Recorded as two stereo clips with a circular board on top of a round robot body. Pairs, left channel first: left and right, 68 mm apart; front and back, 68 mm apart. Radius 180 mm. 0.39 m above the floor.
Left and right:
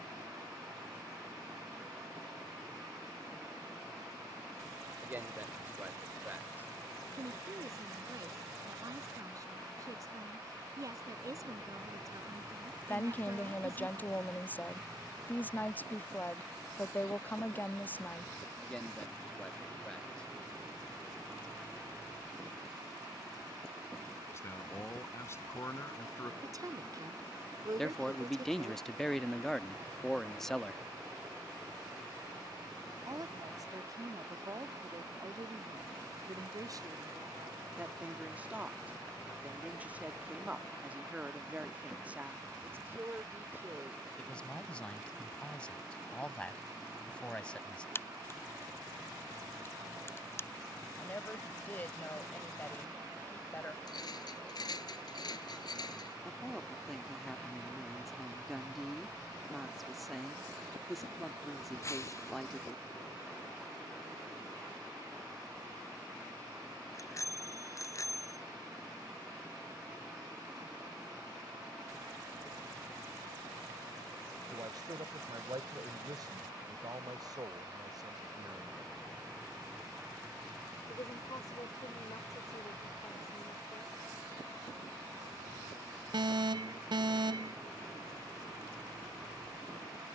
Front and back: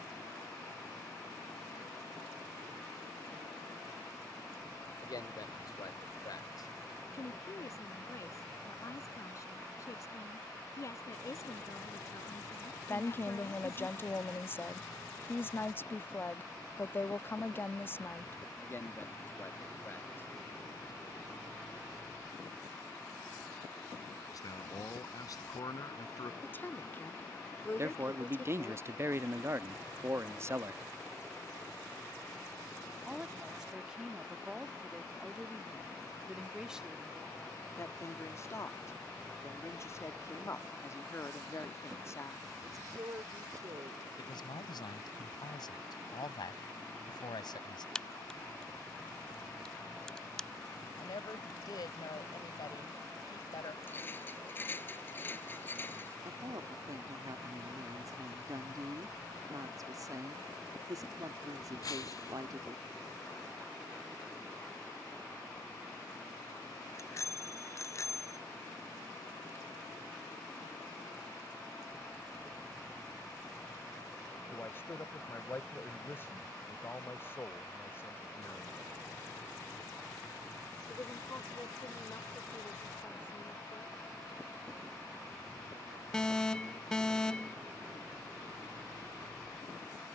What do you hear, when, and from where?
5.0 s a man speaking: 25° right
7.1 s a woman speaking: 45° right
12.9 s a woman speaking: 40° left
18.6 s a man speaking: 20° left
24.3 s a man speaking: 35° left
26.4 s a woman speaking: 60° right
27.8 s a man speaking: 170° left
33.1 s a woman speaking: 100° right
37.8 s a woman speaking: 25° right
42.6 s a woman speaking: 145° right
44.2 s a man speaking: 15° left
48.0 s a crack: 75° left
51.0 s a woman speaking: 25° left
53.9 s a rattle: 65° left
56.2 s a woman speaking: straight behind
61.8 s breaking glass: 40° left
66.9 s a bicycle bell: 45° left
74.5 s a man speaking: 60° right
80.9 s a woman speaking: 55° left
86.1 s an alarm: 80° right